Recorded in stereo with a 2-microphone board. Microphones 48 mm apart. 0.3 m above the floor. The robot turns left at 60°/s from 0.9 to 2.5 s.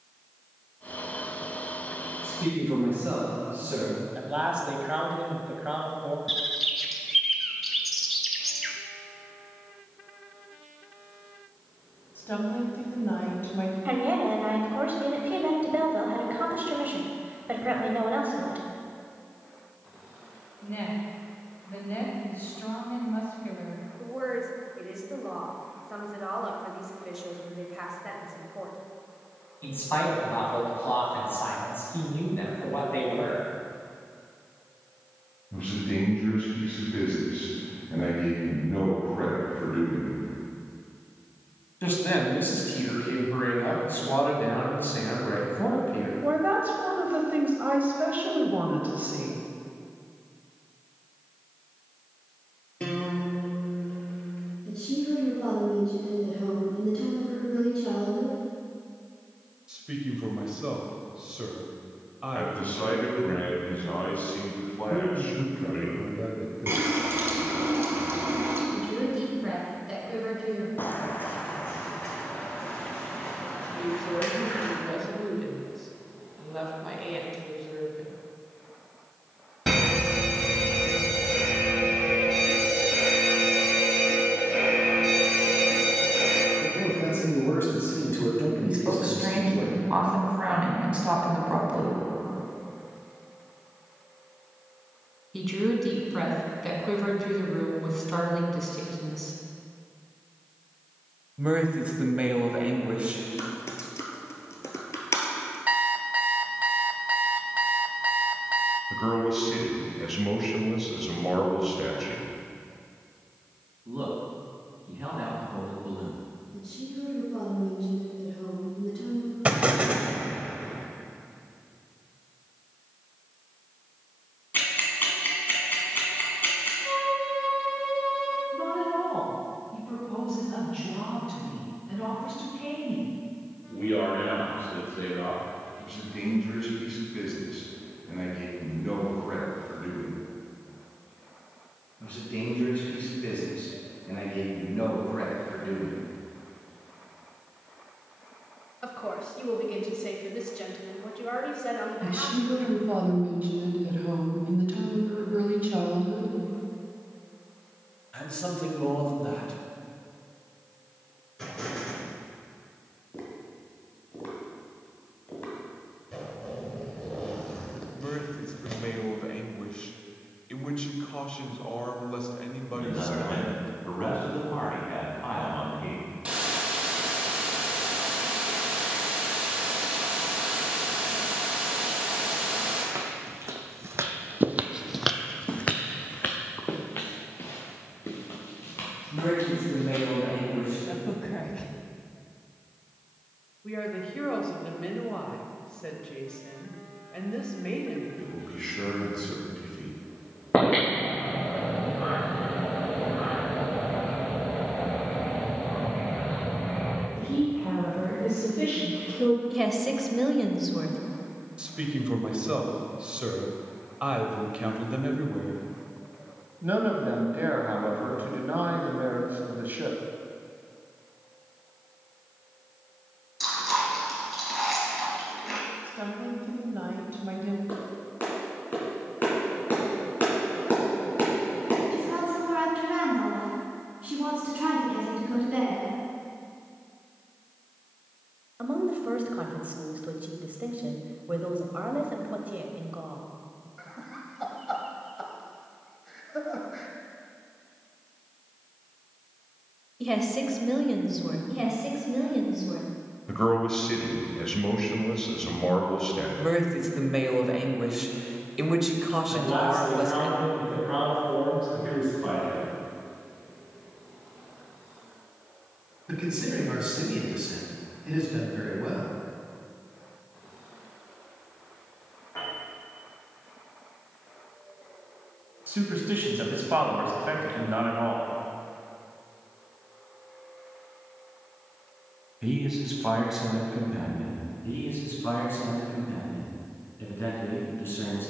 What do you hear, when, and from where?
2.2 s a man speaking: 50° right (ahead or behind), 1.8 m; by 4.0 s 45° right (ahead or behind), 1.8 m
4.2 s a man speaking: 25° right (ahead or behind), 1.4 m
6.3 s a bird: centre (ahead or behind), 0.9 m
12.2 s a woman speaking: 50° left (ahead or behind), 2.0 m
13.8 s a woman speaking: 40° right (ahead or behind), 1.4 m
20.6 s a woman speaking: 40° left (ahead or behind), 1.9 m
24.0 s a woman speaking: 5° right (ahead or behind), 1.3 m
29.6 s a man speaking: 50° left (ahead or behind), 2.5 m
35.5 s a man speaking: 30° left (ahead or behind), 2 m
41.8 s a man speaking: 45° left (ahead or behind), 1.8 m
46.2 s a woman speaking: 40° right (ahead or behind), 1.2 m
52.8 s a guitar: 30° left (ahead or behind), 2 m
54.6 s a woman speaking: 15° left (ahead or behind), 3.5 m
59.7 s a man speaking: 15° right (ahead or behind), 1.0 m
62.4 s a man speaking: 35° left (ahead or behind), 1.7 m
64.9 s a man speaking: centre (ahead or behind), 1.7 m
66.7 s a running tap: 60° right (ahead or behind), 1.6 m
68.7 s a woman speaking: 15° right (ahead or behind), 3 m
70.8 s footsteps: 45° left (ahead or behind), 0.5 m; by 74.8 s 35° left (ahead or behind), 4 m
73.8 s a woman speaking: centre (ahead or behind), 2.0 m
79.7 s a fire alarm: 5° left (ahead or behind), 3 m
86.6 s a man speaking: 55° left (ahead or behind), 2.5 m
88.6 s a woman speaking: 25° right (ahead or behind), 1.9 m
95.3 s a woman speaking: 5° left (ahead or behind), 2 m
101.4 s a man speaking: 25° right (ahead or behind), 1.2 m
103.4 s typing on a keyboard: 80° left, 1.1 m
105.7 s an alarm clock: 35° right (ahead or behind), 0.5 m
108.9 s a man speaking: 5° right (ahead or behind), 1.0 m
113.8 s a man speaking: 35° right (ahead or behind), 2.5 m
116.5 s a woman speaking: 15° left (ahead or behind), 3 m
119.5 s an explosion: 30° right (ahead or behind), 0.9 m
124.5 s ticking: 45° left (ahead or behind), 1.8 m
126.8 s a violin: 15° right (ahead or behind), 1.5 m
128.5 s a woman speaking: 15° left (ahead or behind), 3 m
133.7 s a man speaking: 55° left (ahead or behind), 3.5 m
135.8 s a man speaking: 5° left (ahead or behind), 3 m
142.0 s a man speaking: 35° left (ahead or behind), 3.5 m
148.8 s a woman speaking: 20° left (ahead or behind), 1.1 m
152.0 s a woman speaking: 35° right (ahead or behind), 1.5 m
158.1 s a man speaking: 20° left (ahead or behind), 1.4 m
161.4 s an explosion: 10° left (ahead or behind), 3.5 m
163.1 s tapping: 40° left (ahead or behind), 2.0 m
166.1 s a zipper: 15° left (ahead or behind), 1.4 m
167.9 s a man speaking: 20° left (ahead or behind), 0.9 m
172.7 s a man speaking: 35° left (ahead or behind), 2.5 m
176.2 s a hiss: 20° right (ahead or behind), 1.7 m
182.9 s footsteps: 75° right (ahead or behind), 1.2 m; by 190.1 s 55° left (ahead or behind), 3.5 m
189.1 s a man speaking: 50° left (ahead or behind), 2.0 m
190.8 s a crack: 20° left (ahead or behind), 0.9 m
193.6 s a woman speaking: 20° left (ahead or behind), 1.2 m
198.2 s a man speaking: 10° left (ahead or behind), 2.5 m
200.5 s breathing: 45° left (ahead or behind), 3.5 m
207.1 s a woman speaking: 70° left (ahead or behind), 3.5 m
209.5 s a woman speaking: centre (ahead or behind), 0.9 m
211.6 s a man speaking: 20° right (ahead or behind), 1.0 m
216.6 s a man speaking: 45° right (ahead or behind), 1.3 m
223.4 s chewing: centre (ahead or behind), 3 m
225.8 s a woman speaking: 45° right (ahead or behind), 1.6 m
227.7 s a clap: 40° left (ahead or behind), 3 m
231.9 s a woman speaking: 15° right (ahead or behind), 2 m
238.6 s a woman speaking: 35° right (ahead or behind), 1.0 m
243.8 s laughter: centre (ahead or behind), 1.2 m
250.0 s a woman speaking: 5° left (ahead or behind), 1.0 m
251.5 s a woman speaking: 5° right (ahead or behind), 1.2 m
253.3 s a man speaking: 10° left (ahead or behind), 1.0 m
256.4 s a man speaking: 5° right (ahead or behind), 0.9 m
259.3 s a man speaking: 5° right (ahead or behind), 3.5 m
266.1 s a man speaking: 15° right (ahead or behind), 2.5 m
272.4 s a piano: 75° left (ahead or behind), 3.5 m
275.7 s a man speaking: 45° right (ahead or behind), 1.5 m
282.4 s a man speaking: 10° right (ahead or behind), 2 m
284.6 s a man speaking: 55° left (ahead or behind), 3 m